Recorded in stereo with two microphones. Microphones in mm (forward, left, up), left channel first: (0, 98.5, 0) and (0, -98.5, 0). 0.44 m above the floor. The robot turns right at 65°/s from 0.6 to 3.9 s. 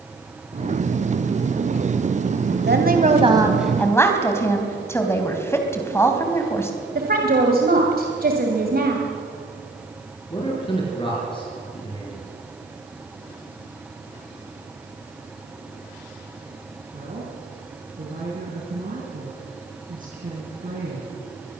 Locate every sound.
2.5 s a woman speaking: 80° right, 3.5 m; by 6.7 s 15° left, 3.5 m
7.0 s a woman speaking: 50° right (ahead or behind), 2.5 m
10.3 s a man speaking: 25° left (ahead or behind), 5.5 m
16.9 s a woman speaking: 45° right (ahead or behind), 4.5 m